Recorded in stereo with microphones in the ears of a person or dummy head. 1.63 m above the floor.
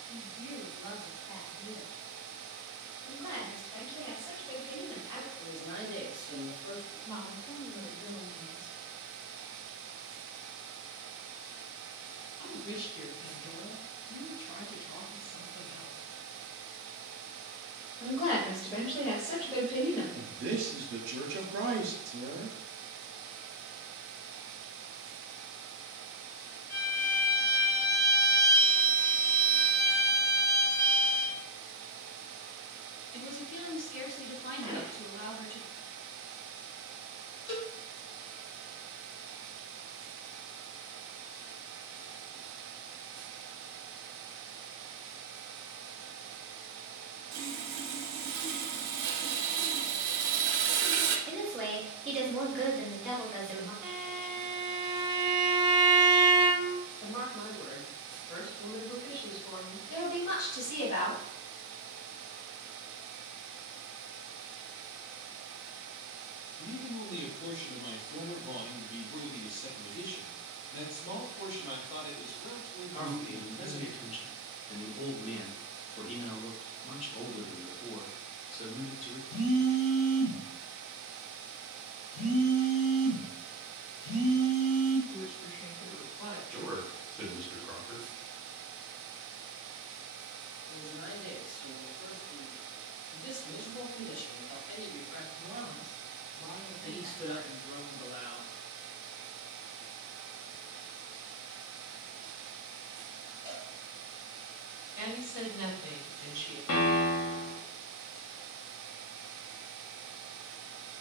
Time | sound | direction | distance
0.1 | a woman speaking | 15° left (ahead or behind) | 1.1 m
3.0 | a woman speaking | 15° left (ahead or behind) | 1.1 m
5.4 | a man speaking | 85° left | 1.6 m
7.0 | a woman speaking | 20° left (ahead or behind) | 0.6 m
12.4 | a woman speaking | 45° left (ahead or behind) | 1.6 m
18.0 | a woman speaking | 10° left (ahead or behind) | 0.8 m
20.1 | a man speaking | 60° right (ahead or behind) | 0.5 m
26.7 | a violin | 85° left | 0.6 m
33.1 | a woman speaking | 85° left | 1.7 m
34.6 | a pop | 45° left (ahead or behind) | 0.7 m
37.5 | a cowbell | 65° left (ahead or behind) | 1.9 m
47.3 | sawing | 75° right (ahead or behind) | 0.6 m
51.3 | a woman speaking | 5° left (ahead or behind) | 1.2 m
53.8 | a violin | 10° right (ahead or behind) | 0.6 m
57.0 | a woman speaking | 15° left (ahead or behind) | 1.2 m
59.9 | a woman speaking | 45° left (ahead or behind) | 1.4 m
66.6 | a man speaking | 65° left (ahead or behind) | 0.9 m
72.9 | a man speaking | 35° left (ahead or behind) | 1.0 m
79.3 | a phone buzzing | 55° left (ahead or behind) | 1.2 m
85.1 | a woman speaking | 85° left | 1.6 m
86.5 | a man speaking | 5° left (ahead or behind) | 1.3 m
90.7 | a man speaking | 75° left (ahead or behind) | 1.2 m
95.3 | a man speaking | 75° left (ahead or behind) | 1.8 m
96.8 | a man speaking | 25° left (ahead or behind) | 0.6 m
103.5 | a cowbell | 50° left (ahead or behind) | 1.4 m
105.0 | a woman speaking | 60° left (ahead or behind) | 1.4 m
106.7 | a piano | 75° left (ahead or behind) | 0.6 m